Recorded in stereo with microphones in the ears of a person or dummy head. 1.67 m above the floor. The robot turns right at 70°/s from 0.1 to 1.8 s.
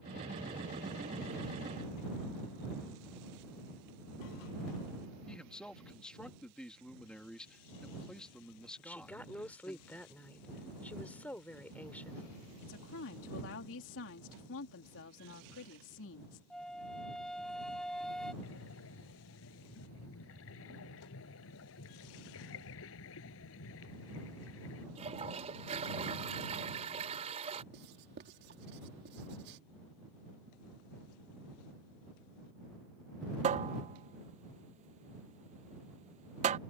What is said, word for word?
He himself constructed these luminaries and placed them in the sky. She got no sleep that night. She was so very anxious. It's a crime to allow these signs to flaunt themselves in our prettiest scenes.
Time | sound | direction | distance
5.3 | a man speaking | 5° left (ahead or behind) | ?
8.8 | a woman speaking | 10° left (ahead or behind) | ?
12.6 | a woman speaking | 70° left (ahead or behind) | ?
16.5 | a flute | centre (ahead or behind) | ?
18.4 | breathing | 75° left (ahead or behind) | ?
24.9 | a toilet flushing | 35° right (ahead or behind) | ?
27.7 | writing | 60° right (ahead or behind) | ?
33.4 | a cupboard door | 40° right (ahead or behind) | ?